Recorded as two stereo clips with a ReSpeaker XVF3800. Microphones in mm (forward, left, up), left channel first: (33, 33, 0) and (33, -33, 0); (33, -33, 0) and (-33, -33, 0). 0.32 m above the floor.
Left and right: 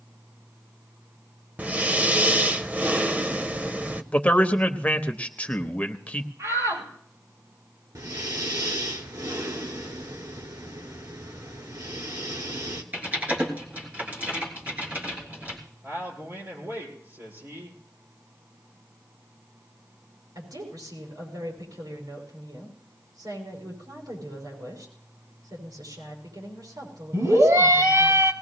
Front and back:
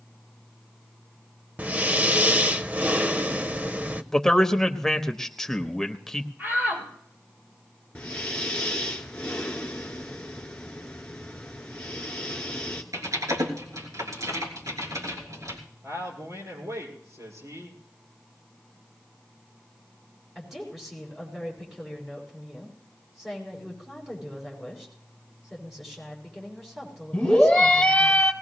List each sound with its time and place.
1.6 s breathing: 135° right, 0.6 m
4.1 s a man speaking: 70° left, 0.9 m
6.4 s a shout: 120° right, 6.5 m
8.0 s breathing: 75° right, 1.7 m
12.9 s typing on a keyboard: 155° right, 3.5 m
15.8 s a man speaking: 140° right, 6.5 m
20.4 s a woman speaking: 95° right, 6 m
27.1 s a scream: 75° right, 2.5 m